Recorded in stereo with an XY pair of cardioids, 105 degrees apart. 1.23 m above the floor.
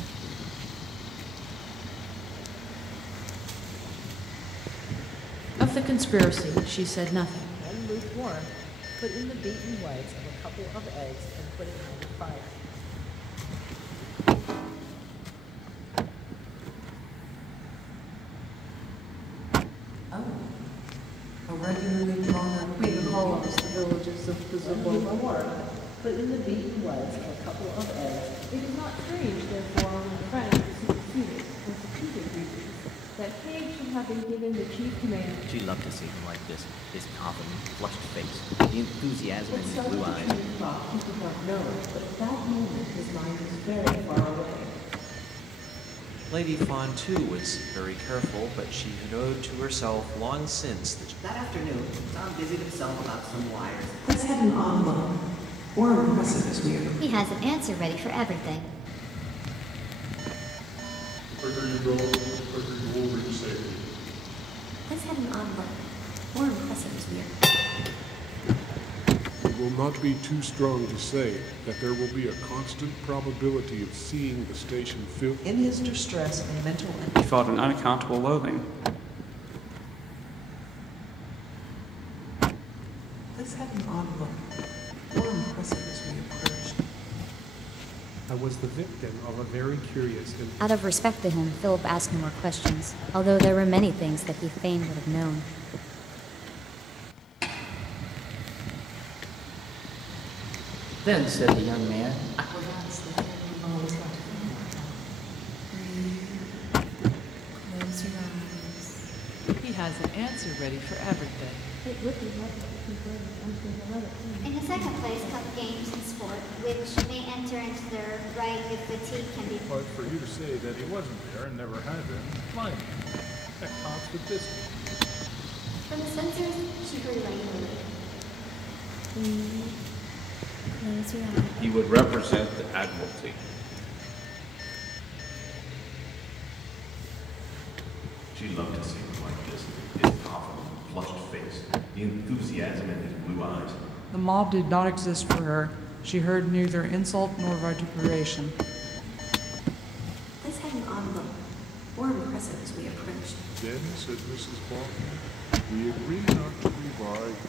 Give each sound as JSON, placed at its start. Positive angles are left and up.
{"t": 5.6, "sound": "a woman speaking", "azimuth_deg": -15, "distance_m": 1.3}
{"t": 7.6, "sound": "a woman speaking", "azimuth_deg": 15, "distance_m": 1.3}
{"t": 14.5, "sound": "a piano", "azimuth_deg": -40, "distance_m": 1.0}
{"t": 20.1, "sound": "a woman speaking", "azimuth_deg": -15, "distance_m": 6.5}
{"t": 22.8, "sound": "a woman speaking", "azimuth_deg": -30, "distance_m": 2.5}
{"t": 24.6, "sound": "a woman speaking", "azimuth_deg": 35, "distance_m": 2.5}
{"t": 28.5, "sound": "a woman speaking", "azimuth_deg": 30, "distance_m": 1.6}
{"t": 35.5, "sound": "a man speaking", "azimuth_deg": 55, "distance_m": 0.9}
{"t": 39.5, "sound": "a woman speaking", "azimuth_deg": 55, "distance_m": 2.5}
{"t": 46.3, "sound": "a man speaking", "azimuth_deg": -55, "distance_m": 1.0}
{"t": 51.2, "sound": "a man speaking", "azimuth_deg": -60, "distance_m": 3.0}
{"t": 54.0, "sound": "a woman speaking", "azimuth_deg": -5, "distance_m": 3.5}
{"t": 57.0, "sound": "a woman speaking", "azimuth_deg": -20, "distance_m": 1.6}
{"t": 61.3, "sound": "a man speaking", "azimuth_deg": -55, "distance_m": 6.0}
{"t": 64.9, "sound": "a woman speaking", "azimuth_deg": -60, "distance_m": 2.0}
{"t": 67.4, "sound": "a bell", "azimuth_deg": 15, "distance_m": 1.0}
{"t": 69.5, "sound": "a man speaking", "azimuth_deg": -40, "distance_m": 0.7}
{"t": 75.4, "sound": "a woman speaking", "azimuth_deg": -50, "distance_m": 1.8}
{"t": 77.2, "sound": "a man speaking", "azimuth_deg": -35, "distance_m": 0.9}
{"t": 83.3, "sound": "a woman speaking", "azimuth_deg": 40, "distance_m": 3.5}
{"t": 88.3, "sound": "a man speaking", "azimuth_deg": -65, "distance_m": 0.8}
{"t": 90.6, "sound": "a woman speaking", "azimuth_deg": -15, "distance_m": 0.5}
{"t": 97.4, "sound": "tapping", "azimuth_deg": 35, "distance_m": 4.0}
{"t": 101.0, "sound": "a man speaking", "azimuth_deg": -55, "distance_m": 1.7}
{"t": 102.5, "sound": "a woman speaking", "azimuth_deg": -45, "distance_m": 4.0}
{"t": 105.7, "sound": "a woman speaking", "azimuth_deg": -20, "distance_m": 2.0}
{"t": 109.6, "sound": "a woman speaking", "azimuth_deg": 65, "distance_m": 0.8}
{"t": 111.8, "sound": "a woman speaking", "azimuth_deg": -10, "distance_m": 2.0}
{"t": 114.4, "sound": "a woman speaking", "azimuth_deg": 5, "distance_m": 4.5}
{"t": 119.7, "sound": "a man speaking", "azimuth_deg": 15, "distance_m": 1.0}
{"t": 125.9, "sound": "a woman speaking", "azimuth_deg": -50, "distance_m": 4.5}
{"t": 129.1, "sound": "a woman speaking", "azimuth_deg": 25, "distance_m": 1.7}
{"t": 131.6, "sound": "a man speaking", "azimuth_deg": -20, "distance_m": 1.6}
{"t": 138.3, "sound": "a man speaking", "azimuth_deg": 5, "distance_m": 7.0}
{"t": 144.1, "sound": "a woman speaking", "azimuth_deg": -10, "distance_m": 0.9}
{"t": 150.4, "sound": "a woman speaking", "azimuth_deg": 5, "distance_m": 4.0}
{"t": 153.6, "sound": "a man speaking", "azimuth_deg": -30, "distance_m": 1.2}